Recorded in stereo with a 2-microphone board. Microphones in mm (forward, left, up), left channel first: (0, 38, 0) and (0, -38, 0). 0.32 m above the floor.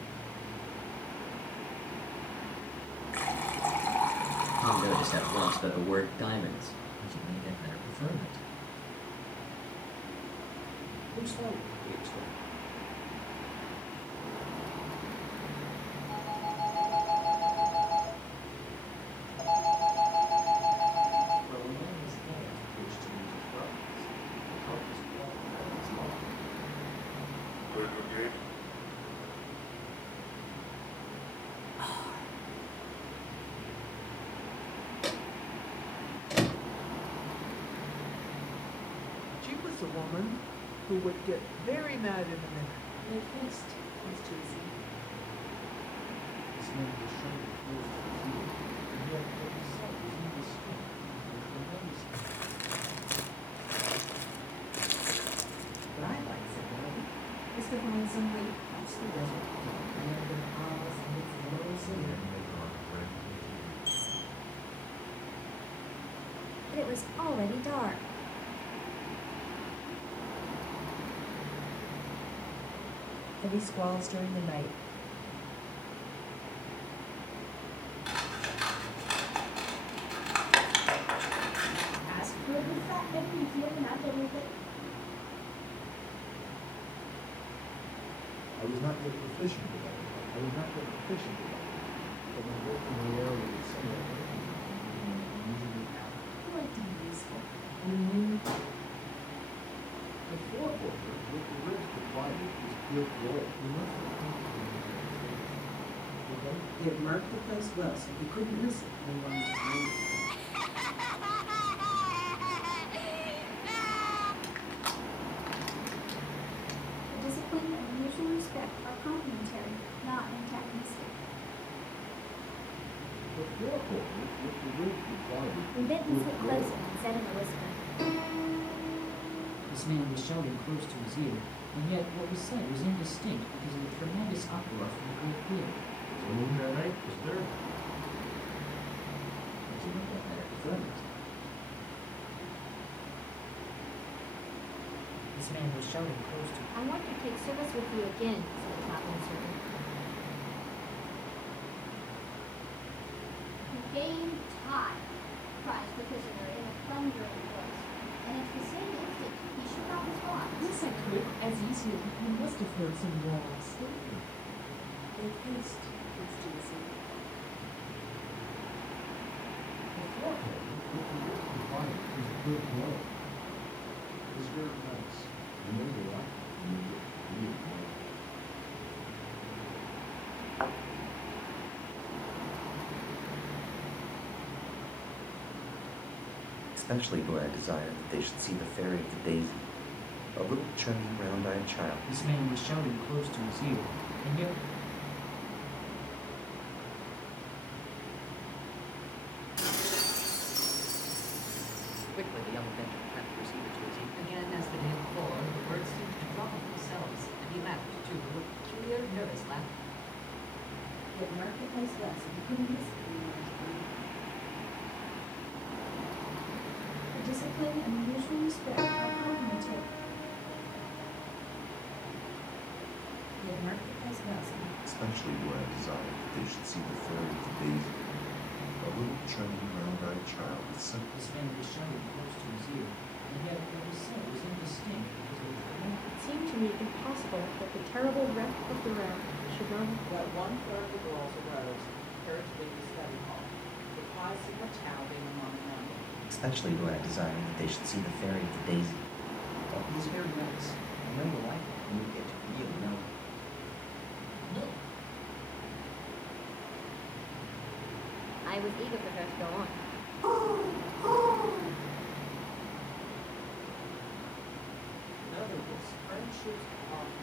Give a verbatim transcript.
I'll notice that gloss about the word diamonds. But you may get better preferment. Who's that? A woman who would get very mad in a minute. Make haste, Miss Cheesy. His name was shown close to the field, and yet what he said was indistinct and What I'd like, said Willie, is to find some way to cross the desert to the land of Oz and its yellow cedar. But it was already dark. Heavy squalls during the night. Ask for a fat every field and I've done with it. I was not yet proficient with that. I was not yet proficient with that. But my work in the area was somewhat usually out. I like to be useful. Mm-hmm. The forequarter with the ribs divided is built well. He had marked the place well, so he couldn't miss it when one was behind it. The discipline and mutual respect are complementary, not antagonistic. The forequarter with the ribs divided. When Benton sit closer and said in a whisper, this man was shouting close to his ear, and yet what was said was indistinct because of the tremendous uproar from the great field. So moving that right, is there? But you don't get better preferment. This man was shouting close to. I want to take service with you again, said the goblin servant. Game time, cries the prisoner in a thundering voice, and at the same instant he shook off his bonds. Yes, I could, as easily. You must have heard some walls. Make haste, Miss Cheesy. The forehead with the rib divided is a good blow. It's very nice. You know the rock, and you get real blow. Especially do I desire that they should see the fairy of the daisy, a little chubby, round-eyed child. This man was shouting close to his ear, and yet... Quickly, the young inventor clapped the receiver to his ear. Again, as the day before, the words seemed to drop of themselves, and he laughed, too, with a peculiar, nervous laugh. He had marked the place well, so he couldn't miss it. Discipline and mutual respect are complementary. He had marked the place well, so especially do I desire that they should see the fairy of the daisy, a little chubby, round-eyed child with simple. This man was shouting close to his ear, and yet what was said was indistinct because of the tremendous. It seemed to me impossible that the terrible wreck of the realm should run. That one third of the girls arose and prepared to leave the study hall, the pies of mortality among them. Especially do I desire that they should see the fairy of the daisy. Oh, he's very nice. I know you like it, and you get to really know it. No. I was eager for her to go on. In other words, friendships are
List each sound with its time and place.
3.1 s a running tap: 25° left (ahead or behind), 0.8 m
4.6 s a man speaking: 45° left (ahead or behind), 3 m
7.0 s a man speaking: centre (ahead or behind), 2.5 m
11.2 s a man speaking: 80° left, 5.5 m
16.1 s a phone ringing: 65° left (ahead or behind), 2.5 m
21.5 s a man speaking: 65° left (ahead or behind), 4 m
27.7 s a man speaking: 60° left (ahead or behind), 4.5 m
31.8 s whispering: 30° left (ahead or behind), 1.4 m
35.0 s a microwave: centre (ahead or behind), 1.0 m
39.4 s a woman speaking: 20° left (ahead or behind), 1.0 m
43.0 s a woman speaking: 55° left (ahead or behind), 3 m
46.5 s a man speaking: 60° left (ahead or behind), 4 m
52.1 s crumpling: 30° left (ahead or behind), 0.6 m
56.0 s a man speaking: 30° left (ahead or behind), 2 m
61.8 s a man speaking: 50° left (ahead or behind), 5 m
63.9 s a chime: 50° left (ahead or behind), 2.5 m
66.7 s a woman speaking: 25° left (ahead or behind), 1.4 m
73.4 s a woman speaking: 35° left (ahead or behind), 1.4 m
78.1 s scissors: 5° right (ahead or behind), 1.3 m
82.1 s a woman speaking: 45° left (ahead or behind), 4 m
88.6 s a man speaking: 40° left (ahead or behind), 2 m
90.3 s a man speaking: 15° left (ahead or behind), 1.6 m
96.5 s a woman speaking: 30° left (ahead or behind), 2.5 m
98.5 s a gunshot: 60° left (ahead or behind), 4 m
100.3 s a man speaking: 65° left (ahead or behind), 3 m
103.6 s a man speaking: 70° left (ahead or behind), 5 m
106.8 s a woman speaking: 60° left (ahead or behind), 3 m
109.3 s crying: 5° left (ahead or behind), 0.5 m
114.4 s crushing: 25° left (ahead or behind), 1.4 m
117.1 s a woman speaking: 25° left (ahead or behind), 3 m
123.4 s a man speaking: 70° left (ahead or behind), 3.5 m
125.7 s a woman speaking: 25° right (ahead or behind), 1.3 m
128.0 s a piano: 75° left (ahead or behind), 5 m
129.7 s a man speaking: 70° left (ahead or behind), 2.5 m
136.1 s a man speaking: 5° left (ahead or behind), 2.5 m
139.7 s a man speaking: 65° left (ahead or behind), 3 m
145.3 s a man speaking: 30° left (ahead or behind), 1.2 m
146.7 s a woman speaking: 20° right (ahead or behind), 1.1 m
153.7 s a woman speaking: 55° left (ahead or behind), 3.5 m
160.6 s a woman speaking: 70° left (ahead or behind), 4 m
162.2 s a woman speaking: 80° left, 4.5 m
165.1 s a woman speaking: 30° left (ahead or behind), 3 m
169.9 s a man speaking: 35° right (ahead or behind), 1.8 m
174.3 s a man speaking: 65° left (ahead or behind), 3.5 m
180.6 s a thud: 20° right (ahead or behind), 1.3 m
186.8 s a man speaking: 25° right (ahead or behind), 1.0 m
192.1 s a man speaking: 10° left (ahead or behind), 2.5 m
199.6 s dishes clattering: 55° left (ahead or behind), 2.5 m
202.2 s a man speaking: 5° left (ahead or behind), 1.3 m
204.2 s a man speaking: 15° left (ahead or behind), 2.5 m
211.1 s a woman speaking: 55° left (ahead or behind), 2.5 m
217.1 s a woman speaking: 60° left (ahead or behind), 4 m
218.8 s a piano: 50° left (ahead or behind), 0.8 m
223.4 s a woman speaking: 50° left (ahead or behind), 2.5 m
224.9 s a man speaking: 35° left (ahead or behind), 1.8 m
231.1 s a man speaking: 75° left (ahead or behind), 5 m
236.1 s a woman speaking: 10° right (ahead or behind), 1.2 m
240.1 s a woman speaking: 75° left (ahead or behind), 5.5 m
246.3 s a man speaking: 15° left (ahead or behind), 1.8 m
249.9 s a man speaking: 50° left (ahead or behind), 2.5 m
254.5 s a man speaking: 10° left (ahead or behind), 1.9 m
258.4 s a woman speaking: 15° right (ahead or behind), 0.9 m
260.2 s a bird: 55° right (ahead or behind), 1.7 m
265.2 s a man speaking: 55° left (ahead or behind), 4 m